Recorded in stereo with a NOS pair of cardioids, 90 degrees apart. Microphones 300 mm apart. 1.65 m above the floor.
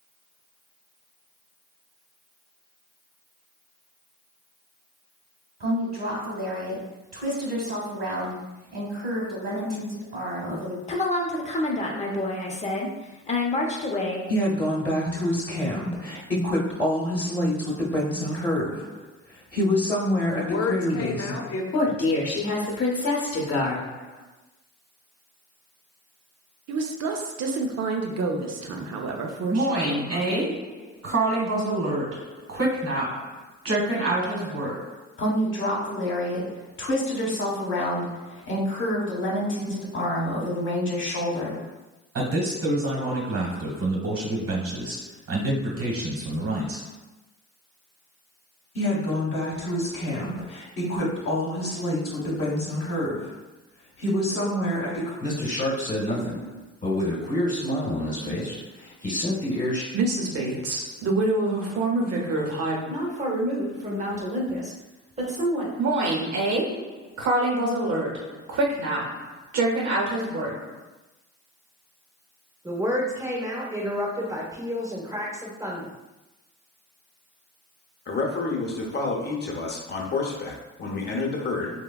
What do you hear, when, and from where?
5.6 s a woman speaking: 40° right, 1.1 m
10.9 s a woman speaking: 25° left, 0.7 m
14.3 s a woman speaking: 15° left, 1.0 m
20.3 s a woman speaking: 55° left, 0.6 m
21.7 s a woman speaking: 35° left, 0.9 m
26.7 s a woman speaking: 65° right, 0.6 m
29.5 s a woman speaking: 55° right, 1.3 m
35.2 s a woman speaking: 40° left, 1.0 m
42.1 s a man speaking: 50° right, 1.2 m
48.8 s a woman speaking: 40° left, 1.0 m
55.2 s a man speaking: 30° left, 1.3 m
59.9 s a woman speaking: 55° right, 0.8 m
62.9 s a woman speaking: 25° right, 0.8 m
65.8 s a woman speaking: 70° right, 0.8 m
72.7 s a woman speaking: 10° right, 0.9 m
78.1 s a man speaking: 35° left, 0.8 m